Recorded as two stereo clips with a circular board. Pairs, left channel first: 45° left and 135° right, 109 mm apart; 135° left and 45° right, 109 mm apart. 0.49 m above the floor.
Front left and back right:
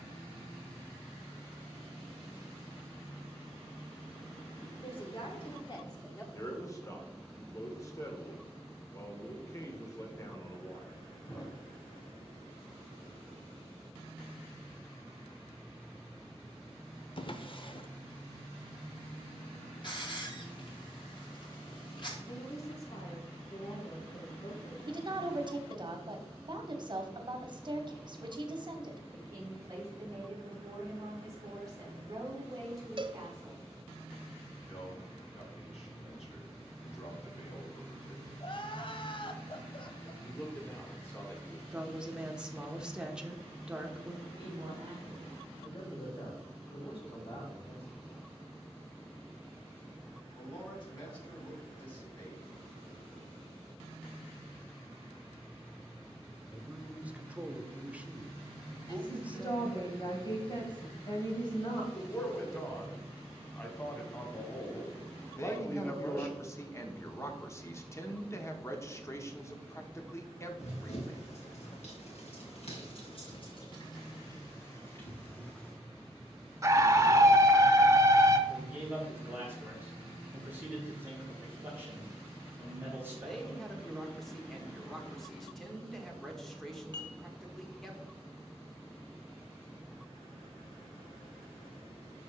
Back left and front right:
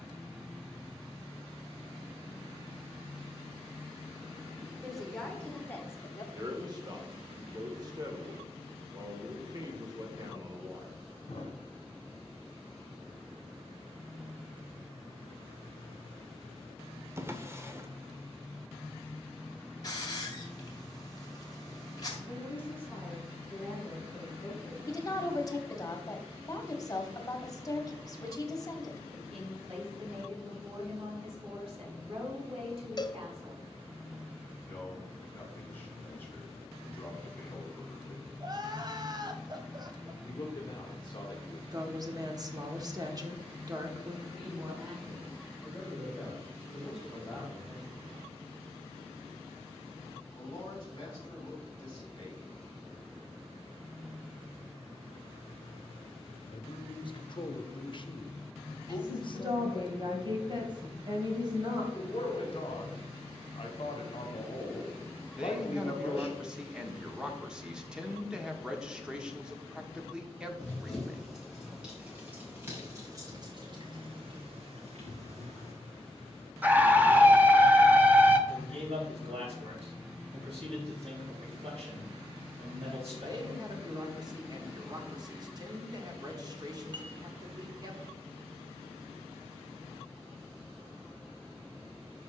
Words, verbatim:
There's a yard to the fence. Yep. There it was stopped, floated steadily, while a little cage was let down on a wire. He did not overtake the dog, but found himself above a staircase, which he descended. The king placed the knave before him on his horse and rode away to his castle. No, nothing, she answered, and dropped the veil over her table. He looked about and saw that he was... The dog was a man small of stature, dark with the more active. He doesn't look up. He looks to the left and then... The Lord's master looked dissipated. Everyone lose control of their machine. This is the dog baby I gave Betsy, and it is not the whirlwind dog. I thought it on the whole. They have bureaucracy, and bureaucracies tend to have registrations of practically everything. He gave up his glassworks and proceeded to think of reflection from a metal spade. They had a bureaucracy, and bureaucracies tend to have registrations of practically everything.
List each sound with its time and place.
4.8 s a woman speaking: 40° left, 2 m; by 6.2 s 95° left, 1.6 m
6.3 s a man speaking: 5° right, 1.5 m
11.3 s a thud: 105° left, 1.7 m
17.2 s a drawer: 15° left, 0.8 m
19.8 s a hiss: 85° left, 1.8 m
22.3 s a woman speaking: 60° left, 4 m
24.9 s a woman speaking: 170° right, 1.0 m
29.1 s a woman speaking: 80° right, 4 m
33.0 s a cowbell: 175° right, 0.5 m
34.6 s a man speaking: 60° left, 3.5 m
38.4 s crying: 5° left, 0.9 m
40.2 s a man speaking: 105° left, 1.3 m
41.7 s a woman speaking: 55° right, 1.1 m
44.3 s a man speaking: 90° right, 3 m
45.6 s a man speaking: 35° left, 3 m
50.3 s a man speaking: 85° left, 4 m
56.5 s a man speaking: 150° left, 0.9 m
58.9 s a woman speaking: straight ahead, 2.5 m
61.9 s a man speaking: 110° left, 1.9 m
65.3 s a man speaking: 25° left, 1.0 m
70.6 s running footsteps: 55° left, 4 m; by 75.8 s 40° right, 3.5 m
76.6 s a scream: 105° right, 1.0 m
78.5 s a man speaking: 65° right, 4 m
83.2 s a man speaking: 40° right, 1.6 m
86.9 s dishes clattering: 90° right, 1.4 m